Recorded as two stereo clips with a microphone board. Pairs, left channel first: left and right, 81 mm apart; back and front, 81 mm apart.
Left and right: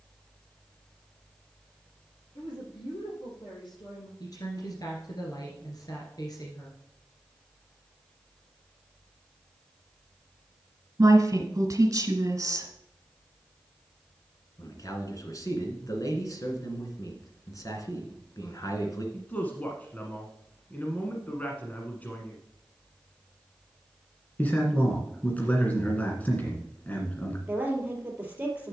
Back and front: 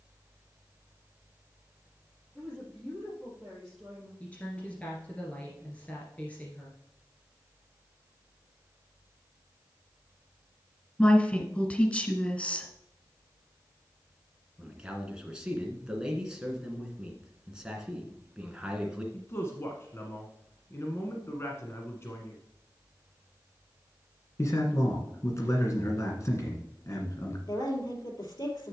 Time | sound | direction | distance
2.4 | a woman speaking | 95° left | 5.5 m
4.2 | a woman speaking | 110° left | 2.5 m
11.0 | a woman speaking | 110° right | 1.6 m
14.6 | a man speaking | 75° left | 2.5 m
19.1 | a man speaking | 145° left | 1.3 m
24.4 | a man speaking | 150° left | 1.9 m
27.5 | a woman speaking | 155° right | 3 m